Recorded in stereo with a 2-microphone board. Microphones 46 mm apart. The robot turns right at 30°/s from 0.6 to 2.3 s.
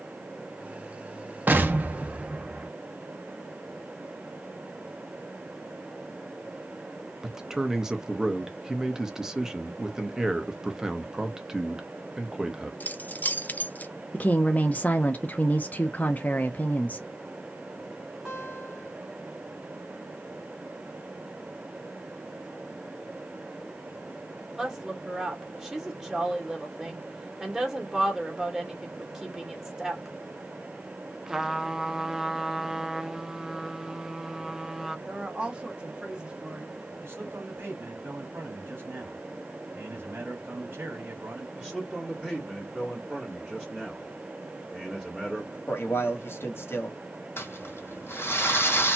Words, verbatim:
At the turnings of the road, he made his decision with an air of profound promptitude and quietude. The king remained silent between these two contrary opinions. Must look her up. She's a jolly little thing, and doesn't bother about anything but keeping in step. There are all sorts of phrases for it. He slipped on the pavement and fell in front of me just now. And as a matter of common charity, I brought him. He slipped on the pavement and fell in front of me just now. And as a matter of... For a while he stood still.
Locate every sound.
1.5 s an explosion: 40° right (ahead or behind), 0.9 m; by 2.7 s 30° right (ahead or behind), 0.9 m
7.2 s a man speaking: 15° right (ahead or behind), 0.9 m
12.8 s keys jangling: 35° left (ahead or behind), 0.6 m
14.1 s a woman speaking: 35° left (ahead or behind), 0.6 m
18.2 s a guitar: 20° right (ahead or behind), 2.5 m
24.6 s a woman speaking: 10° right (ahead or behind), 1.8 m
31.3 s a trumpet: 10° right (ahead or behind), 0.6 m
35.1 s a woman speaking: 20° right (ahead or behind), 1.0 m
37.0 s a man speaking: 55° right (ahead or behind), 2.5 m
41.6 s a man speaking: 10° right (ahead or behind), 1.4 m
45.7 s a man speaking: 55° left (ahead or behind), 1.8 m
47.4 s crumpling: 60° left (ahead or behind), 2 m